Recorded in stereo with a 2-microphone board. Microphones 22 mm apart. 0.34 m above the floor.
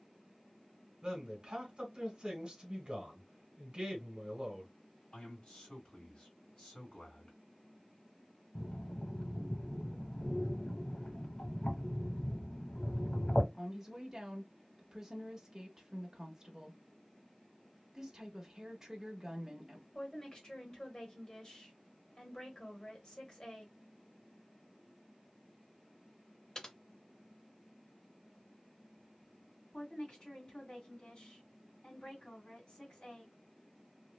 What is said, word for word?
Then they packed up their things to be gone, and gave me my load. I am so pleased, so glad. On his way down, the prisoner escaped from the constable. This type of hair-trigger gunman... Pour the mixture into a baking dish and break over it six eggs. Pour the mixture into a baking dish and break over it six eggs.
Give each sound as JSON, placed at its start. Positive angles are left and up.
{"t": 1.0, "sound": "a man speaking", "side_deg": -40, "distance_m": 1.6}
{"t": 5.1, "sound": "a man speaking", "side_deg": 55, "distance_m": 1.7}
{"t": 8.6, "sound": "breathing", "side_deg": 70, "distance_m": 1.8}
{"t": 13.5, "sound": "a woman speaking", "side_deg": -15, "distance_m": 0.8}
{"t": 19.9, "sound": "a woman speaking", "side_deg": 45, "distance_m": 1.6}
{"t": 26.6, "sound": "typing on a keyboard", "side_deg": 30, "distance_m": 0.6}
{"t": 29.7, "sound": "a woman speaking", "side_deg": 55, "distance_m": 1.8}